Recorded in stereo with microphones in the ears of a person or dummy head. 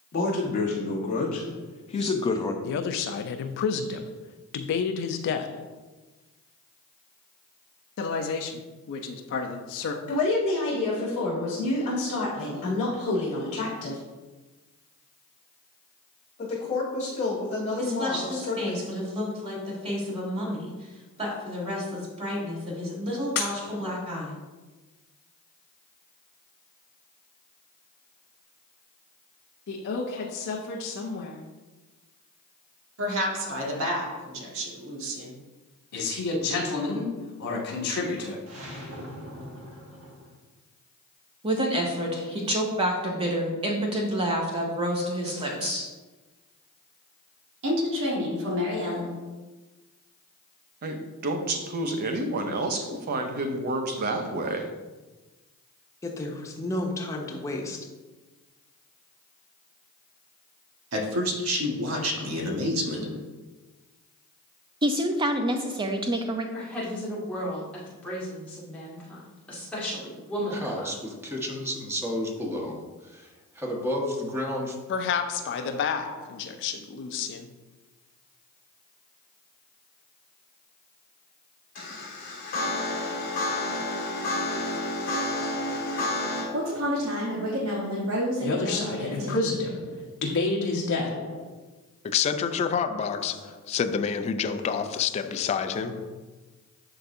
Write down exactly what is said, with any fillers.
Martin bears no grudge. He's a good heart. The other side had imprisoned him, debated his death. Civilization, which is part of the circle. To William, the idea of reform was new and startling and not wholly unattractive. But the court was filled with another His fleshless face would have looked like the face of a mummy, but for the restless brightness of his little watchful black eye. The oak had suffered somewhere. Perhaps by the back, conjectured Lucian. Is he a gentleman or a contributor? With an effort, he choked back the bitter, impotent laugh that rose to his lips. Into training for Mary Ellen. I don't suppose anyone else can find hidden worms that way. Yet there was no time to waste. At first, she watched me in amazement. He soon found it necessary to make her ring. Her head was in a whirl at the brazenness of mankind, especially woman. A house with kitchens and cellars below had above the ground. Perhaps by the back, conjectured Lucian. Once upon a time, a wicked nobleman rose and the other side had imprisoned him, debated his death. Eccentrics or hotbox, said the man who jumped off the step beside him.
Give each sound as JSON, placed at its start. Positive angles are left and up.
{"t": 0.1, "sound": "a man speaking", "side_deg": 45, "distance_m": 1.8}
{"t": 2.6, "sound": "a man speaking", "side_deg": 60, "distance_m": 0.6}
{"t": 8.0, "sound": "a man speaking", "side_deg": 75, "distance_m": 0.7}
{"t": 10.1, "sound": "a woman speaking", "side_deg": 40, "distance_m": 3.0}
{"t": 16.4, "sound": "a woman speaking", "side_deg": 35, "distance_m": 3.0}
{"t": 17.8, "sound": "a woman speaking", "side_deg": -30, "distance_m": 3.5}
{"t": 23.4, "sound": "breaking glass", "side_deg": 55, "distance_m": 2.0}
{"t": 29.7, "sound": "a woman speaking", "side_deg": 55, "distance_m": 0.8}
{"t": 33.0, "sound": "a woman speaking", "side_deg": -70, "distance_m": 1.9}
{"t": 35.9, "sound": "a man speaking", "side_deg": 65, "distance_m": 2.0}
{"t": 38.5, "sound": "a whoosh", "side_deg": -80, "distance_m": 1.5}
{"t": 41.4, "sound": "a woman speaking", "side_deg": -30, "distance_m": 1.2}
{"t": 47.6, "sound": "a woman speaking", "side_deg": -65, "distance_m": 1.7}
{"t": 50.8, "sound": "a man speaking", "side_deg": -50, "distance_m": 0.7}
{"t": 56.0, "sound": "a woman speaking", "side_deg": 25, "distance_m": 1.1}
{"t": 60.9, "sound": "a man speaking", "side_deg": -85, "distance_m": 1.5}
{"t": 64.8, "sound": "a woman speaking", "side_deg": -30, "distance_m": 0.6}
{"t": 66.5, "sound": "a woman speaking", "side_deg": 5, "distance_m": 2.0}
{"t": 70.5, "sound": "a man speaking", "side_deg": -15, "distance_m": 1.4}
{"t": 74.9, "sound": "a woman speaking", "side_deg": 70, "distance_m": 0.8}
{"t": 81.8, "sound": "a chime", "side_deg": 45, "distance_m": 3.0}
{"t": 86.5, "sound": "a woman speaking", "side_deg": -75, "distance_m": 1.2}
{"t": 88.4, "sound": "a man speaking", "side_deg": 60, "distance_m": 1.4}
{"t": 92.0, "sound": "a man speaking", "side_deg": 40, "distance_m": 0.5}